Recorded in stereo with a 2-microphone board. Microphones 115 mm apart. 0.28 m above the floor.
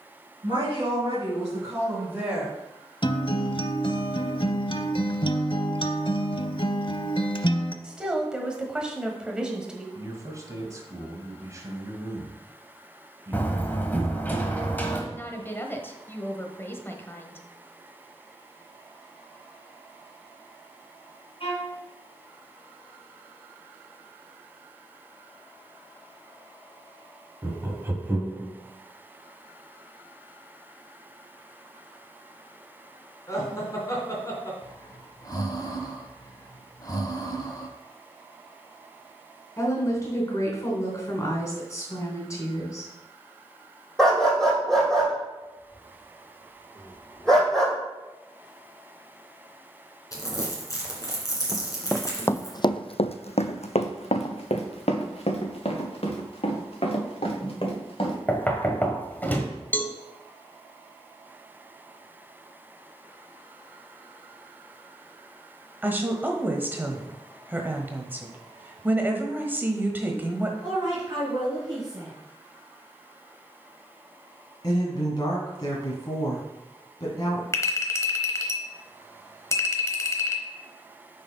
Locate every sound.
0.4 s a woman speaking: 45° right (ahead or behind), 3.5 m; by 2.5 s 5° right (ahead or behind), 1.7 m
3.0 s a guitar: 50° left (ahead or behind), 0.6 m
7.8 s a woman speaking: 10° right (ahead or behind), 1.3 m
9.9 s a man speaking: 30° right (ahead or behind), 1.7 m
13.3 s a door slam: 15° left (ahead or behind), 1.1 m
15.1 s a woman speaking: 20° left (ahead or behind), 1.0 m
21.4 s a violin: 55° left (ahead or behind), 2.5 m
27.4 s laughter: 20° right (ahead or behind), 1.6 m
33.3 s laughter: 30° left (ahead or behind), 3 m
34.6 s breathing: 35° left (ahead or behind), 1.1 m
39.6 s a woman speaking: 25° left (ahead or behind), 3 m
44.0 s a dog barking: 5° left (ahead or behind), 3.5 m
50.1 s crumpling: 30° left (ahead or behind), 2.5 m
51.5 s running footsteps: 10° right (ahead or behind), 0.8 m; by 58.2 s 55° left (ahead or behind), 3.5 m
58.3 s knocking: 15° left (ahead or behind), 1.2 m
59.7 s a cowbell: 20° left (ahead or behind), 0.7 m
65.8 s a woman speaking: 15° right (ahead or behind), 1.1 m
70.6 s a woman speaking: 30° right (ahead or behind), 2.5 m
74.6 s a woman speaking: 35° left (ahead or behind), 1.8 m
77.5 s a clink: 25° left (ahead or behind), 0.9 m